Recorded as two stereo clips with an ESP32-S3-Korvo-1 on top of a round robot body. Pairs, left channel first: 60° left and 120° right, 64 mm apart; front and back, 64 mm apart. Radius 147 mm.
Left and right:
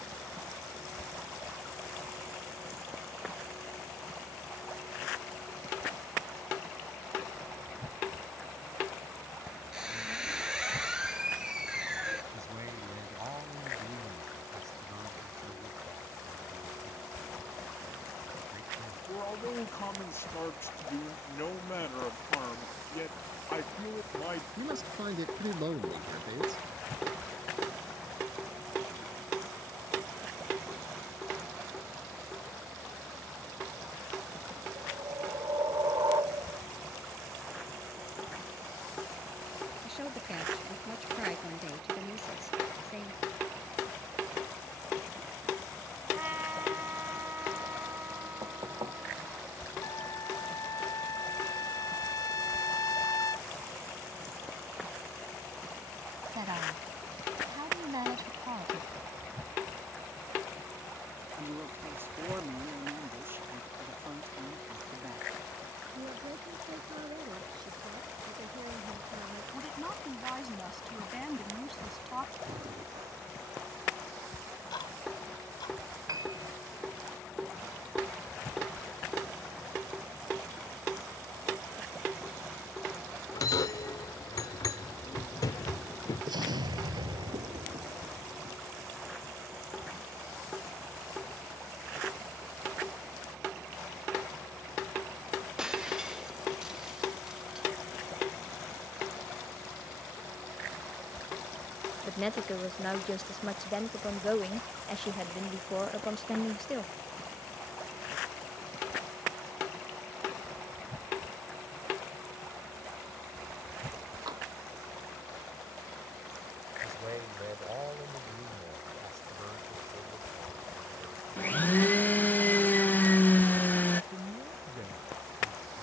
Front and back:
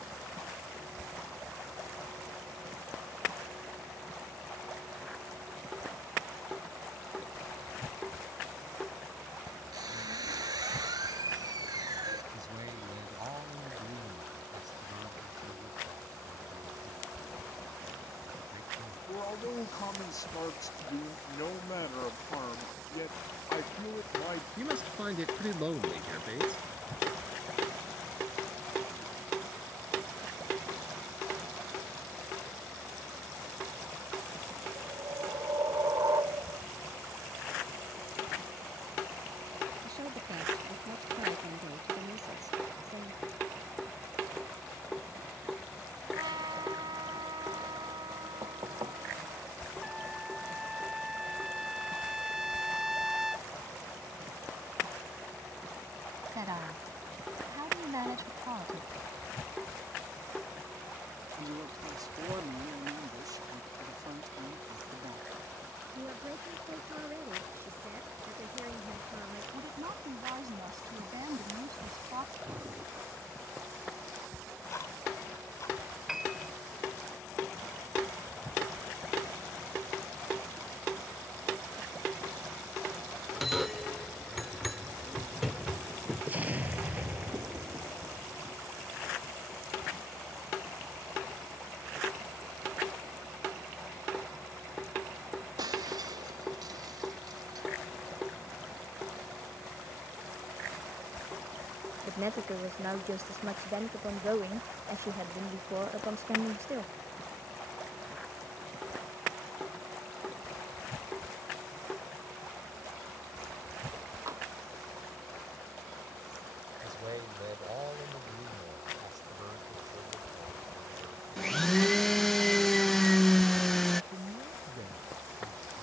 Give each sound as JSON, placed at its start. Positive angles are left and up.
{"t": 9.5, "sound": "a squeak", "azimuth_deg": 160}
{"t": 12.3, "sound": "a man speaking", "azimuth_deg": -160}
{"t": 19.1, "sound": "a man speaking", "azimuth_deg": 15}
{"t": 24.6, "sound": "a man speaking", "azimuth_deg": -105}
{"t": 34.8, "sound": "a whoosh", "azimuth_deg": -145}
{"t": 39.8, "sound": "a woman speaking", "azimuth_deg": 155}
{"t": 46.1, "sound": "a trumpet", "azimuth_deg": 180}
{"t": 48.4, "sound": "knocking", "azimuth_deg": -145}
{"t": 49.8, "sound": "a trumpet", "azimuth_deg": 95}
{"t": 56.4, "sound": "a woman speaking", "azimuth_deg": -145}
{"t": 61.4, "sound": "a man speaking", "azimuth_deg": -175}
{"t": 66.0, "sound": "a woman speaking", "azimuth_deg": -125}
{"t": 69.5, "sound": "a woman speaking", "azimuth_deg": 150}
{"t": 72.5, "sound": "breathing", "azimuth_deg": -115}
{"t": 74.3, "sound": "ticking", "azimuth_deg": 50}
{"t": 76.1, "sound": "a piano", "azimuth_deg": -95}
{"t": 83.3, "sound": "a bell", "azimuth_deg": 90}
{"t": 86.3, "sound": "an explosion", "azimuth_deg": -115}
{"t": 95.6, "sound": "breaking glass", "azimuth_deg": 160}
{"t": 102.0, "sound": "a woman speaking", "azimuth_deg": 145}
{"t": 114.3, "sound": "tapping", "azimuth_deg": -135}
{"t": 116.8, "sound": "a man speaking", "azimuth_deg": -160}
{"t": 121.4, "sound": "a blender", "azimuth_deg": 80}
{"t": 124.1, "sound": "a man speaking", "azimuth_deg": -170}